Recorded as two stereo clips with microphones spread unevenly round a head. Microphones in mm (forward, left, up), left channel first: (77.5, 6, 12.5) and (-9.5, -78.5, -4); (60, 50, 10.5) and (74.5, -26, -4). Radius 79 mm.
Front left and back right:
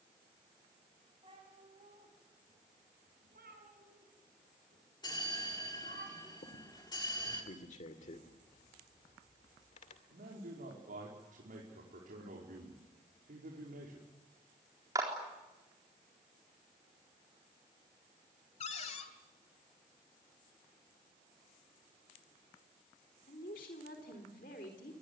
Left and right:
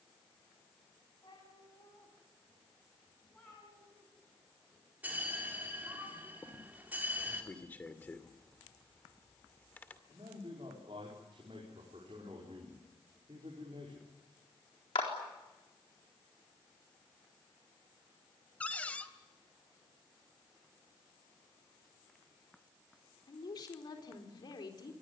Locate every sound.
1.2 s a cat meowing: 160° left, 6 m; by 6.0 s 160° right, 10 m
5.0 s a bell: 10° right, 5 m
6.4 s a squeak: 40° left, 2.5 m
10.1 s a man speaking: 130° right, 5 m
14.9 s a clap: 150° left, 4 m
18.6 s a cupboard door: 35° left, 3 m
23.3 s a woman speaking: 80° left, 4.5 m